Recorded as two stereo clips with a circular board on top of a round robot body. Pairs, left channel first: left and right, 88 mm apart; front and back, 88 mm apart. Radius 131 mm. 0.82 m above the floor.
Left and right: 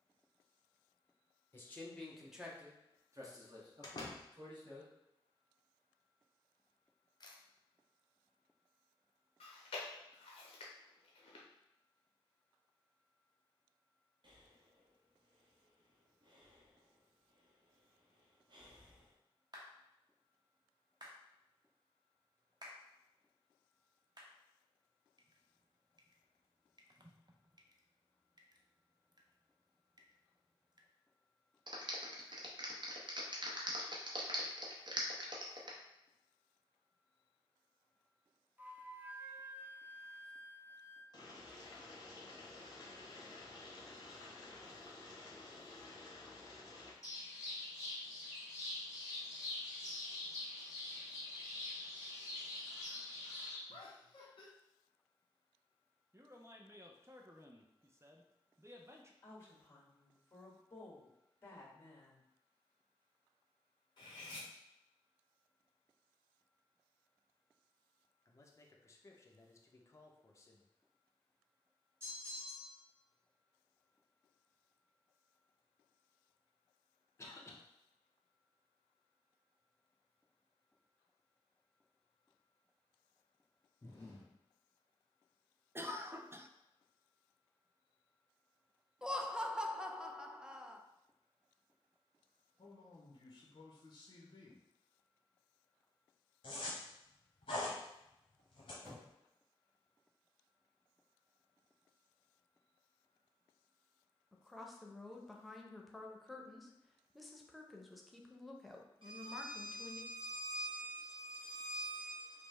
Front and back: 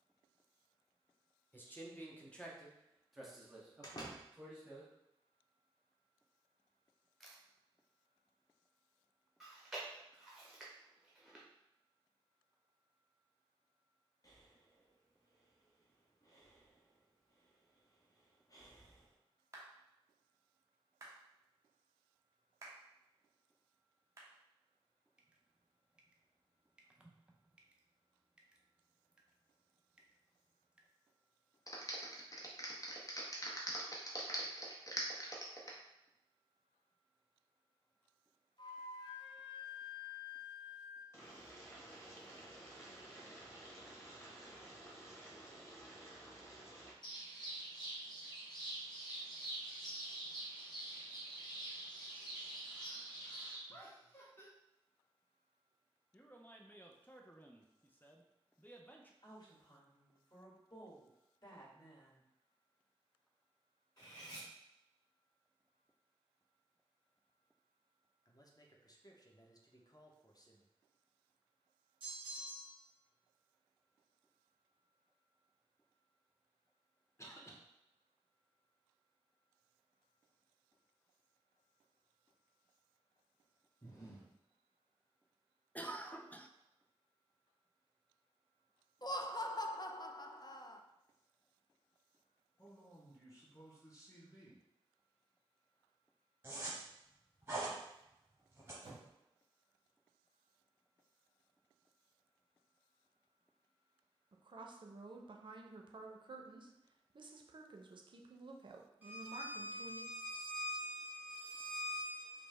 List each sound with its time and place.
1.5 s a man speaking: 50° left, 1.1 m; by 4.8 s 105° right, 2 m
3.8 s a door slam: 45° left, 0.9 m
7.2 s a camera shutter: 85° left, 0.9 m
9.4 s chewing: 90° left, 0.5 m
14.2 s breathing: 55° right, 0.7 m
19.5 s a clap: 125° right, 1.0 m
25.2 s dripping: 105° right, 0.7 m
31.7 s a clap: 55° right, 0.7 m
38.6 s a flute: 20° right, 0.7 m
41.1 s boiling: 55° left, 1.3 m
47.0 s a bird: 40° left, 1.7 m
53.7 s laughter: 60° left, 1.4 m
56.1 s a man speaking: 60° right, 0.6 m
59.2 s a woman speaking: 35° left, 1.8 m
64.0 s cutlery clinking: 50° left, 1.6 m
68.2 s a man speaking: 40° left, 0.8 m
72.0 s a bell: 155° right, 1.2 m
77.2 s a cough: 45° left, 1.1 m
83.8 s breathing: 45° left, 1.3 m
85.8 s a cough: 55° right, 0.5 m
89.0 s laughter: 10° right, 0.5 m
92.6 s a man speaking: 50° left, 1.0 m
96.4 s a zipper: 110° left, 0.8 m
98.8 s a whoosh: 150° right, 1.5 m
104.3 s a woman speaking: straight behind, 0.7 m
109.0 s a violin: 110° right, 1.1 m